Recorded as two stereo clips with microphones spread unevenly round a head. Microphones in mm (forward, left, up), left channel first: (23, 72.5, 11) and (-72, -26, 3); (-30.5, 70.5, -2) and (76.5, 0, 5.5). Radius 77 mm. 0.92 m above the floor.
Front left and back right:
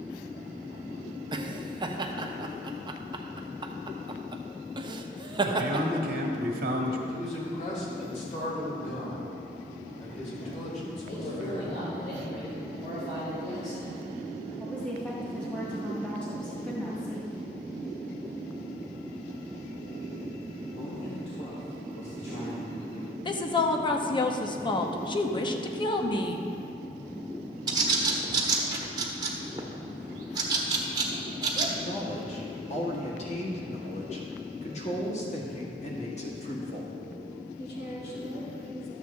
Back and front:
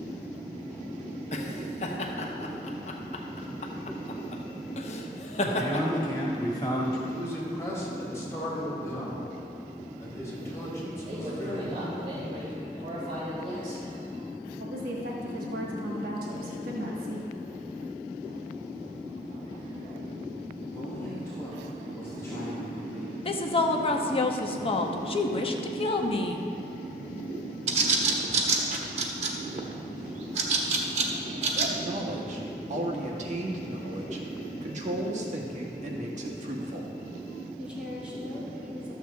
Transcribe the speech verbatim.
Beyond the camp, we found he was impressed at the start of the film at his intelligence. He was really not horrified at this. What was the effect of his words on the bachelors? He could not see. Only twelve was the triumph. This is all Graciosa's fault. She wished to kill me. Controls thinking and makes it fruitful. You cherish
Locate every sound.
1.3 s laughter: 175° left, 0.9 m
5.5 s a man speaking: 145° right, 1.5 m
7.1 s a man speaking: 80° left, 3.5 m
11.1 s a man speaking: 15° left, 3.5 m
14.6 s a woman speaking: 40° right, 1.5 m
20.7 s a man speaking: 85° left, 1.9 m
23.2 s a woman speaking: 105° left, 0.9 m
27.7 s a bird: 70° right, 0.8 m
31.8 s a man speaking: 5° right, 1.6 m
37.6 s a woman speaking: 50° left, 3.5 m